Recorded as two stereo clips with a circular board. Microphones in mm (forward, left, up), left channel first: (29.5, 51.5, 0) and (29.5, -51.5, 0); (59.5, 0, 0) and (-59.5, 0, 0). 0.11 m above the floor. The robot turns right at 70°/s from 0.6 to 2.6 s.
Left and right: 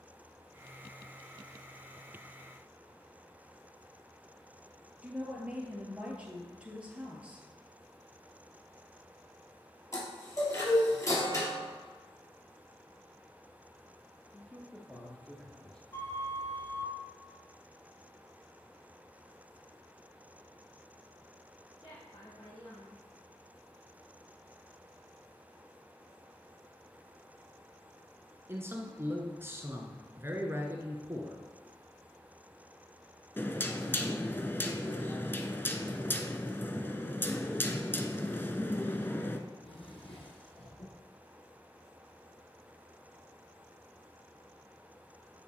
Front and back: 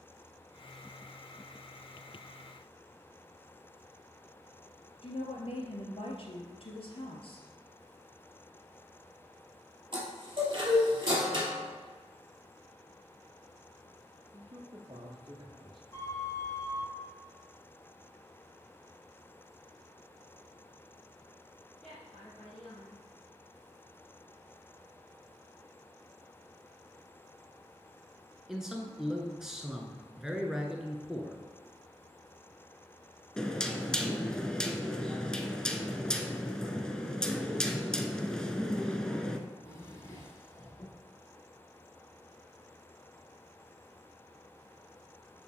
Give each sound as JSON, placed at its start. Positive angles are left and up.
{"t": 5.0, "sound": "a woman speaking", "azimuth_deg": -15, "distance_m": 2.0}
{"t": 9.9, "sound": "a chime", "azimuth_deg": 145, "distance_m": 2.5}
{"t": 14.3, "sound": "a man speaking", "azimuth_deg": 165, "distance_m": 2.0}
{"t": 15.9, "sound": "a flute", "azimuth_deg": 45, "distance_m": 0.9}
{"t": 21.8, "sound": "a woman speaking", "azimuth_deg": 90, "distance_m": 3.0}
{"t": 28.5, "sound": "a man speaking", "azimuth_deg": -100, "distance_m": 1.2}
{"t": 33.4, "sound": "knocking", "azimuth_deg": 70, "distance_m": 0.8}
{"t": 39.5, "sound": "a drawer", "azimuth_deg": 65, "distance_m": 2.5}